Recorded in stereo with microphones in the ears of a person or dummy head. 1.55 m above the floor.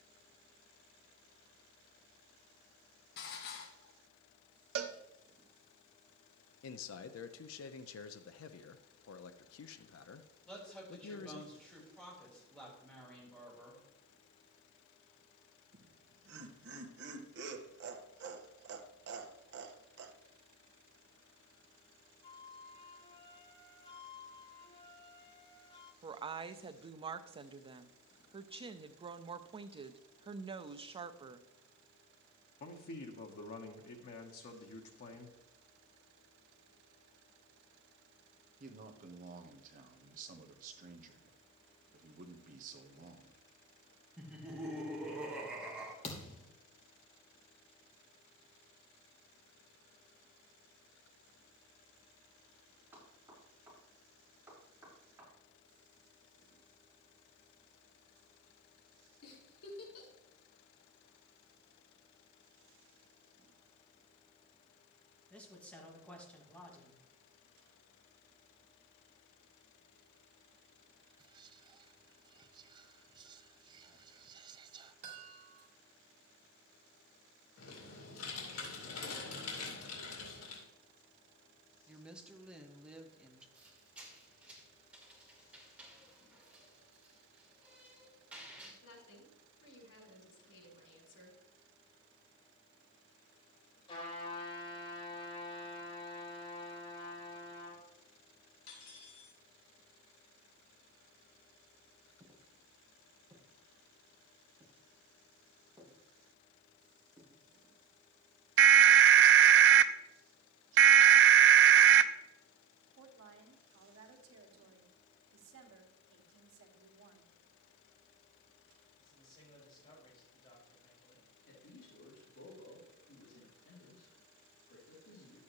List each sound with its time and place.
3.2 s dishes clattering: 60° left (ahead or behind), 1.3 m
4.8 s a cowbell: 60° right (ahead or behind), 0.8 m
6.6 s a man speaking: 85° left, 0.6 m
10.4 s a woman speaking: 5° left (ahead or behind), 4.5 m
15.7 s laughter: 70° right (ahead or behind), 1.6 m
22.2 s a flute: 35° left (ahead or behind), 0.9 m
26.0 s a woman speaking: 25° right (ahead or behind), 0.6 m
32.6 s a man speaking: 60° left (ahead or behind), 1.1 m
38.6 s a man speaking: 45° right (ahead or behind), 1.2 m
44.2 s laughter: 5° right (ahead or behind), 1.7 m
46.0 s a thud: 40° left (ahead or behind), 2.5 m
52.9 s knocking: 15° right (ahead or behind), 5 m
59.2 s a giggle: 60° left (ahead or behind), 2.5 m
65.3 s a man speaking: 5° left (ahead or behind), 2.5 m
71.2 s whispering: 30° right (ahead or behind), 0.7 m
75.0 s a chime: 45° right (ahead or behind), 3 m
77.6 s typing on a keyboard: 85° left, 2.5 m
81.9 s a woman speaking: 5° right (ahead or behind), 1.1 m
83.5 s a squeak: 5° right (ahead or behind), 2.5 m
88.8 s a woman speaking: 85° left, 6 m
93.9 s a trumpet: 30° left (ahead or behind), 5 m
98.7 s cutlery clinking: 65° left (ahead or behind), 4 m
102.2 s footsteps: 10° right (ahead or behind), 4 m
108.6 s an alarm: 70° right (ahead or behind), 0.5 m
113.0 s a woman speaking: 70° right (ahead or behind), 1.8 m
119.0 s a man speaking: 25° left (ahead or behind), 5.5 m
121.5 s a man speaking: 70° left (ahead or behind), 3.5 m